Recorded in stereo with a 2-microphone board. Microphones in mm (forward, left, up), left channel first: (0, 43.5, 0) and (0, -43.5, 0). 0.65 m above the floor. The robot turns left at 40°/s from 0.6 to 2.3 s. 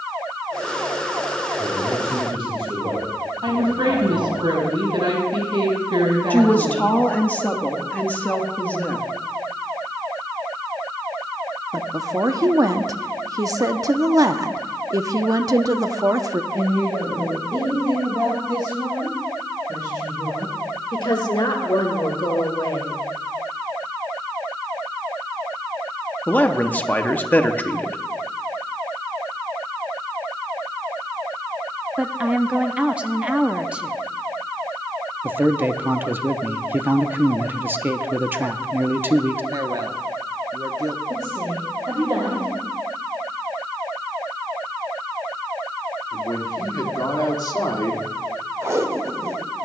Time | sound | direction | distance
1.6 | a man speaking | 75° right (ahead or behind) | 5 m
3.4 | a woman speaking | 65° right (ahead or behind) | 5.5 m
6.3 | a woman speaking | 20° left (ahead or behind) | 1.0 m
11.7 | a woman speaking | 40° right (ahead or behind) | 0.7 m
16.5 | a woman speaking | 35° right (ahead or behind) | 6.5 m
20.9 | a woman speaking | 60° left (ahead or behind) | 1.8 m
26.3 | a man speaking | 20° left (ahead or behind) | 0.7 m
32.0 | a woman speaking | 15° right (ahead or behind) | 0.6 m
35.2 | a man speaking | 25° right (ahead or behind) | 0.7 m
39.5 | a man speaking | 45° right (ahead or behind) | 0.9 m
41.1 | a woman speaking | 50° right (ahead or behind) | 2.5 m
46.1 | a man speaking | 45° left (ahead or behind) | 1.6 m
48.6 | tape being pulled | 35° right (ahead or behind) | 0.9 m